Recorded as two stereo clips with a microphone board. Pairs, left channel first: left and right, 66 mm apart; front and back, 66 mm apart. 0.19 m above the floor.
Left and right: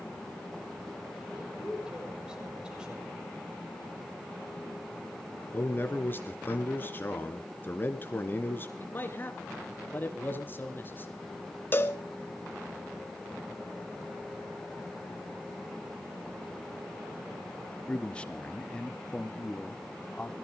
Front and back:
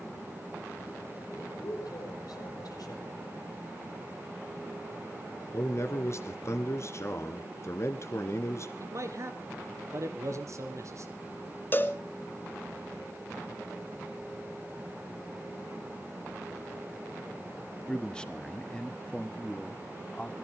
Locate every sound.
1.4 s a man speaking: 15° right, 5.5 m
5.5 s a man speaking: 35° left, 2 m
8.8 s a man speaking: 145° left, 2.5 m
11.7 s a cowbell: 45° left, 1.2 m
17.9 s a man speaking: 45° left, 1.0 m